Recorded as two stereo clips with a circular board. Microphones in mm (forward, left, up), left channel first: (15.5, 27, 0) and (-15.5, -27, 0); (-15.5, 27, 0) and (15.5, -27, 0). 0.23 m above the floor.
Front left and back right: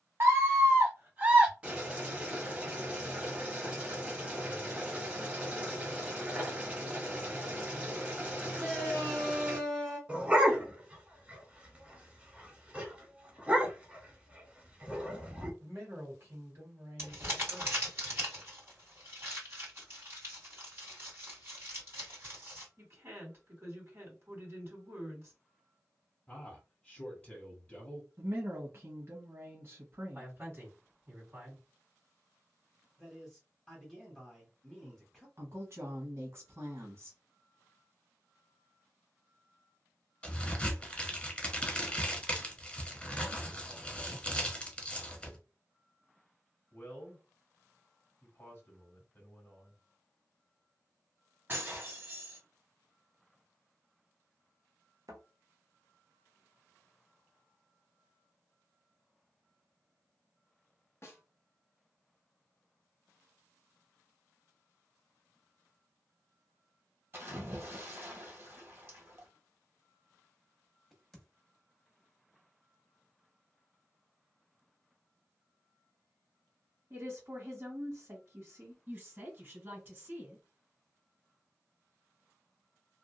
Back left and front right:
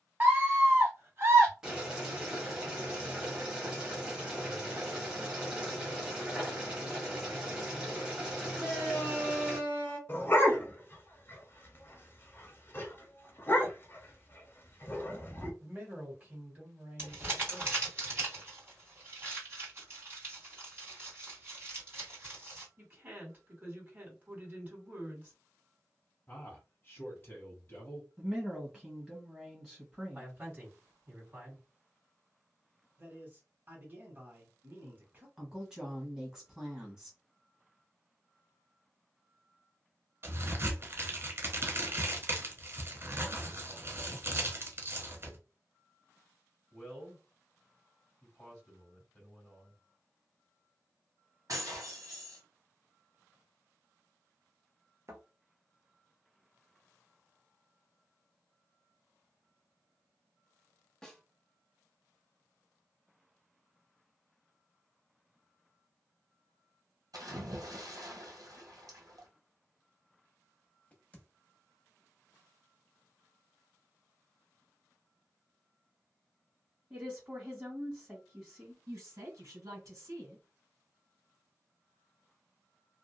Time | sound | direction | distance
0.2 | a scream | 110° right | 1.6 m
1.6 | boiling | 110° right | 1.2 m
8.6 | a shout | 115° left | 1.8 m
10.1 | a dog barking | 170° left | 0.9 m
15.6 | a man speaking | 110° right | 2 m
17.0 | crumpling | 95° right | 2 m
22.8 | a woman speaking | 105° right | 1.8 m
26.3 | a man speaking | 110° left | 1.5 m
28.2 | a man speaking | 135° right | 1.6 m
30.1 | a man speaking | 95° right | 2 m
33.0 | a man speaking | 35° right | 1.0 m
35.4 | a woman speaking | 135° right | 1.5 m
40.2 | a crack | 10° right | 0.8 m
46.7 | a man speaking | 70° left | 1.4 m
51.5 | breaking glass | 70° right | 1.7 m
55.1 | a thud | 100° right | 0.8 m
61.0 | a snare drum | 45° left | 0.7 m
67.1 | a splash | 70° right | 1.7 m
70.9 | a crack | 135° left | 0.7 m
76.9 | a woman speaking | 125° right | 1.8 m
78.9 | a woman speaking | 70° right | 1.9 m